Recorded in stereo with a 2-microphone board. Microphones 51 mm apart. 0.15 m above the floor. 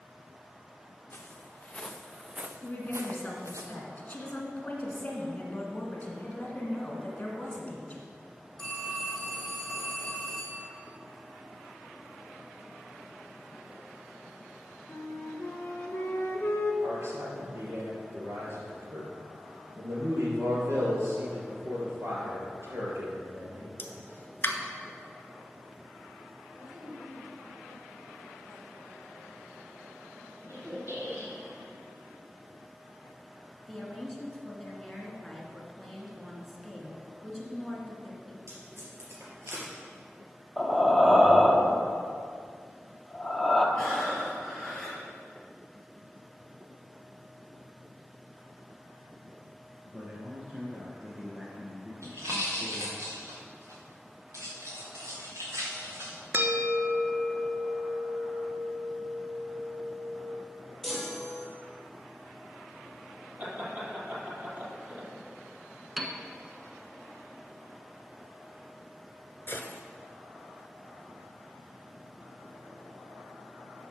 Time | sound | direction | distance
1.1 | footsteps | 35° left (ahead or behind) | 1.6 m
2.6 | a woman speaking | 30° left (ahead or behind) | 1.7 m
8.6 | a phone ringing | 15° left (ahead or behind) | 3.5 m
14.9 | a flute | 55° left (ahead or behind) | 1.0 m
16.8 | a man speaking | 55° right (ahead or behind) | 3.5 m
23.8 | a pop | 40° left (ahead or behind) | 1.0 m
26.5 | a woman speaking | 5° right (ahead or behind) | 3 m
30.4 | a squeak | 50° right (ahead or behind) | 1.7 m
33.7 | a woman speaking | 5° left (ahead or behind) | 2 m
38.5 | tape being pulled | 60° right (ahead or behind) | 3.5 m
40.6 | breathing | centre (ahead or behind) | 1.1 m
43.8 | breathing | centre (ahead or behind) | 3.5 m
49.8 | a man speaking | 20° right (ahead or behind) | 1.8 m
52.0 | a pop | 80° right | 3.5 m
56.3 | a bell | 50° right (ahead or behind) | 0.9 m
60.8 | a chime | 5° left (ahead or behind) | 3 m
63.4 | laughter | 30° right (ahead or behind) | 4 m
66.0 | a piano | 5° right (ahead or behind) | 1.1 m
69.5 | a gunshot | 45° left (ahead or behind) | 1.0 m